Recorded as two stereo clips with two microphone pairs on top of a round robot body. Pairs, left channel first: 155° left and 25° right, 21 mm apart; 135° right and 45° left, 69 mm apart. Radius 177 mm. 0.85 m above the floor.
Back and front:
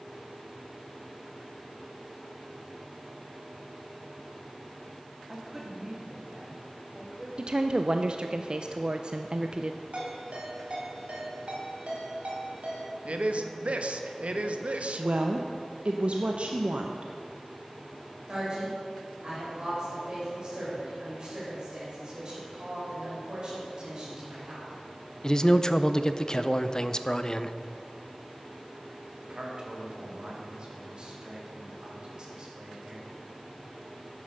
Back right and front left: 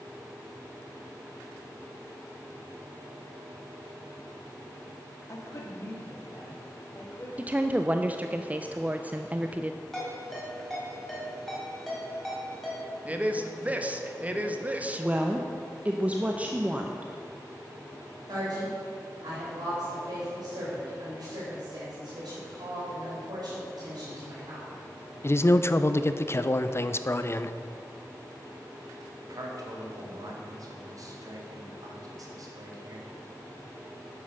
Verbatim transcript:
She turned her wonder-stricken face towards him and repeated, "It is this, it is this." Well, it was what she wanted. Sergeant, I have lost a faithful servant under circumstances which have called an unfortunate attention to my house. It is no trouble to get the kettle and things brought in.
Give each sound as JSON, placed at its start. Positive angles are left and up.
{"t": 5.3, "sound": "a woman speaking", "azimuth_deg": -95, "distance_m": 2.0}
{"t": 7.4, "sound": "a woman speaking", "azimuth_deg": -15, "distance_m": 0.6}
{"t": 9.9, "sound": "a ringtone", "azimuth_deg": -50, "distance_m": 3.5}
{"t": 13.1, "sound": "a man speaking", "azimuth_deg": -25, "distance_m": 1.2}
{"t": 15.0, "sound": "a woman speaking", "azimuth_deg": -25, "distance_m": 0.9}
{"t": 18.3, "sound": "a woman speaking", "azimuth_deg": 30, "distance_m": 3.5}
{"t": 25.2, "sound": "a man speaking", "azimuth_deg": -160, "distance_m": 0.7}
{"t": 29.2, "sound": "a man speaking", "azimuth_deg": 20, "distance_m": 3.0}